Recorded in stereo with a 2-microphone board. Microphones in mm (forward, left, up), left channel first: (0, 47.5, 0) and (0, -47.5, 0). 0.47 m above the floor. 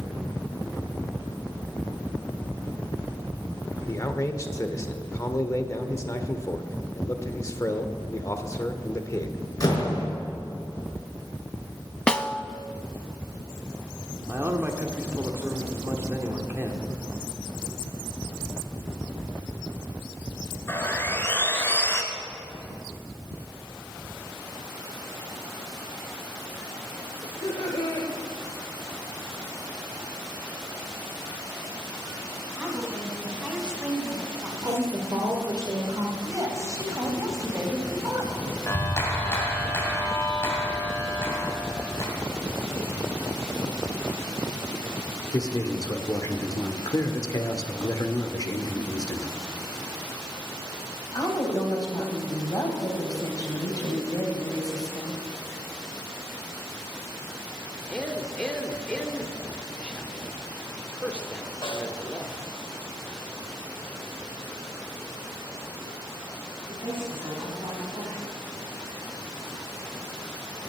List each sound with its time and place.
3.9 s a man speaking: 35° left (ahead or behind), 1.1 m
9.6 s a door slam: 40° left (ahead or behind), 4.5 m
12.1 s a snare drum: 10° left (ahead or behind), 0.6 m
14.3 s a man speaking: 30° right (ahead or behind), 1.2 m
20.7 s sawing: 25° left (ahead or behind), 1.6 m
27.2 s laughter: 60° left (ahead or behind), 1.6 m
32.5 s a woman speaking: 10° right (ahead or behind), 3 m
34.6 s a woman speaking: 50° right (ahead or behind), 1.5 m
36.2 s a woman speaking: 35° right (ahead or behind), 2.5 m
38.7 s a clap: 30° left (ahead or behind), 2.5 m
45.3 s a man speaking: 40° left (ahead or behind), 0.9 m
51.1 s a woman speaking: 45° left (ahead or behind), 3 m
57.9 s a man speaking: 10° left (ahead or behind), 1.1 m
61.6 s a snare drum: 60° left (ahead or behind), 1.5 m
66.7 s a woman speaking: 70° right (ahead or behind), 4.5 m